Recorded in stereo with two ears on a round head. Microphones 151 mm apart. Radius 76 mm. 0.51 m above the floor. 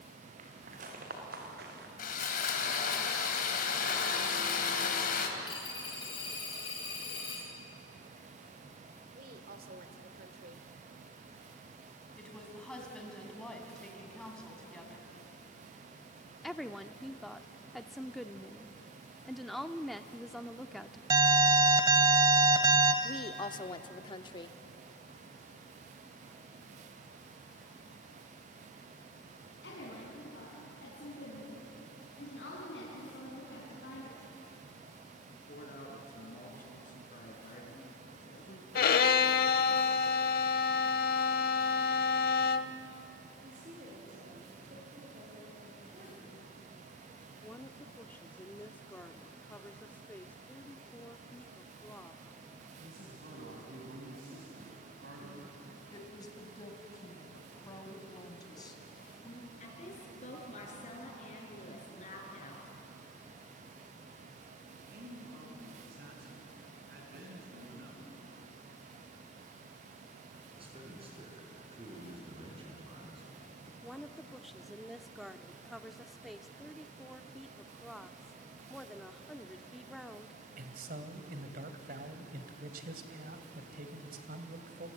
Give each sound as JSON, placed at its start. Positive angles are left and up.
{"t": 0.4, "sound": "footsteps", "side_deg": -40, "distance_m": 5.5}
{"t": 2.0, "sound": "sawing", "side_deg": 55, "distance_m": 3.5}
{"t": 5.4, "sound": "a dropped coin", "side_deg": 25, "distance_m": 7.0}
{"t": 9.1, "sound": "a woman speaking", "side_deg": -55, "distance_m": 1.8}
{"t": 12.2, "sound": "a woman speaking", "side_deg": 5, "distance_m": 4.0}
{"t": 16.4, "sound": "a woman speaking", "side_deg": 0, "distance_m": 0.7}
{"t": 21.1, "sound": "an alarm", "side_deg": -20, "distance_m": 1.6}
{"t": 23.0, "sound": "a woman speaking", "side_deg": 25, "distance_m": 0.8}
{"t": 29.6, "sound": "a woman speaking", "side_deg": 70, "distance_m": 5.0}
{"t": 35.3, "sound": "a man speaking", "side_deg": 50, "distance_m": 5.5}
{"t": 38.8, "sound": "a violin", "side_deg": 55, "distance_m": 0.9}
{"t": 43.4, "sound": "a woman speaking", "side_deg": -45, "distance_m": 9.0}
{"t": 47.4, "sound": "a woman speaking", "side_deg": 10, "distance_m": 0.9}
{"t": 52.8, "sound": "a man speaking", "side_deg": -65, "distance_m": 3.5}
{"t": 55.9, "sound": "a woman speaking", "side_deg": 25, "distance_m": 3.5}
{"t": 59.6, "sound": "a woman speaking", "side_deg": 40, "distance_m": 6.0}
{"t": 64.7, "sound": "a man speaking", "side_deg": -65, "distance_m": 7.5}
{"t": 70.6, "sound": "a man speaking", "side_deg": -35, "distance_m": 7.0}
{"t": 73.8, "sound": "a woman speaking", "side_deg": 0, "distance_m": 1.0}
{"t": 80.6, "sound": "a man speaking", "side_deg": -50, "distance_m": 2.0}